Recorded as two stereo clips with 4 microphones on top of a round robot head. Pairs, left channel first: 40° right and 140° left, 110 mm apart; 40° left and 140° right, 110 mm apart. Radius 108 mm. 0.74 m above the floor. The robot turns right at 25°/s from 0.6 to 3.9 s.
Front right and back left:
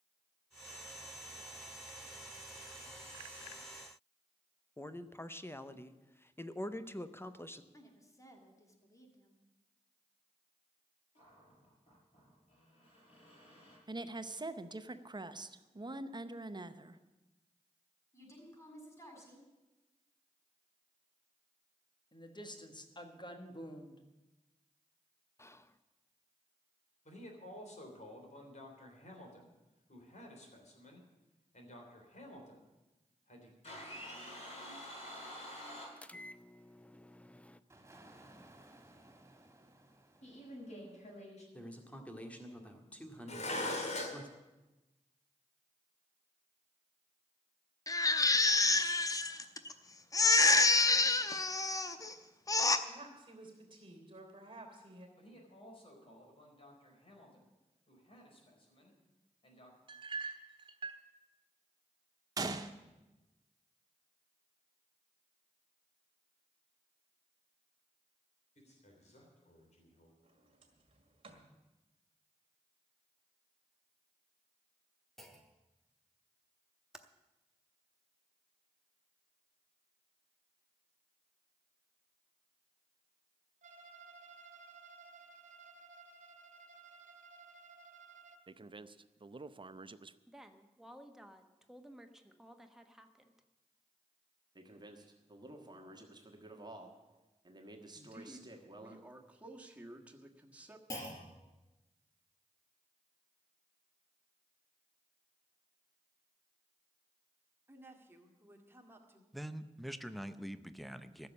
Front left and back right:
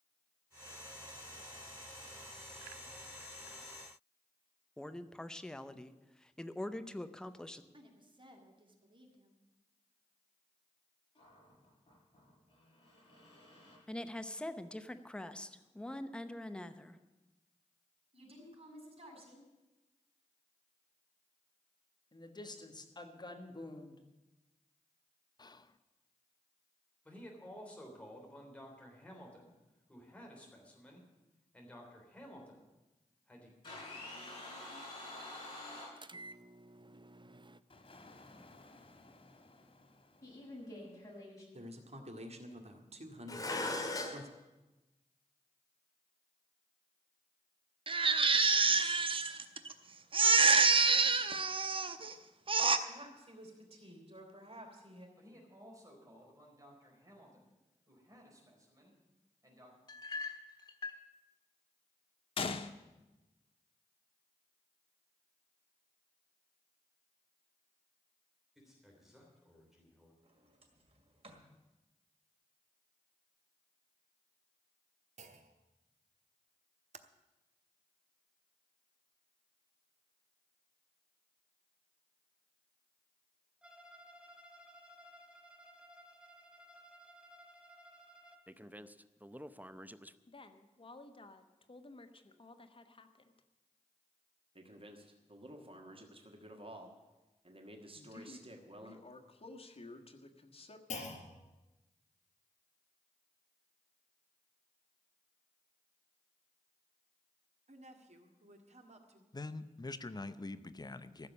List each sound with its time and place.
4.8 s a man speaking: 35° right, 0.9 m
7.7 s a woman speaking: 100° right, 2.5 m
11.2 s a cupboard door: 5° right, 8.5 m
13.9 s a woman speaking: 120° left, 1.0 m
18.1 s a woman speaking: 105° right, 6 m
22.1 s a woman speaking: straight ahead, 1.8 m
25.4 s whispering: 15° left, 0.6 m
27.1 s a man speaking: 40° right, 3.5 m
33.6 s a blender: 10° right, 7.5 m
36.0 s a microwave: 115° right, 0.6 m
37.7 s an explosion: 75° left, 2.0 m
40.2 s a woman speaking: 20° right, 6.5 m
41.5 s a man speaking: 120° right, 1.9 m
43.3 s dishes clattering: 20° right, 2 m
47.9 s a baby crying: 100° right, 0.8 m
52.9 s a woman speaking: 175° right, 3.5 m
55.2 s a man speaking: 80° right, 4.5 m
59.9 s a clink: 95° left, 1.4 m
62.4 s a gunshot: 80° left, 0.6 m
68.5 s a man speaking: 55° right, 3 m
70.2 s a sliding door: straight behind, 2 m
75.2 s a clunk: 125° right, 1.2 m
76.9 s typing on a keyboard: 135° right, 0.8 m
83.6 s a violin: 140° left, 1.7 m
88.5 s a man speaking: 150° left, 0.7 m
90.3 s a woman speaking: 55° left, 1.4 m
94.5 s a man speaking: 170° right, 1.6 m
98.0 s a man speaking: 65° left, 1.6 m
100.9 s a clunk: 25° left, 3.5 m
107.7 s a woman speaking: 150° right, 1.9 m
109.3 s a man speaking: 50° left, 0.8 m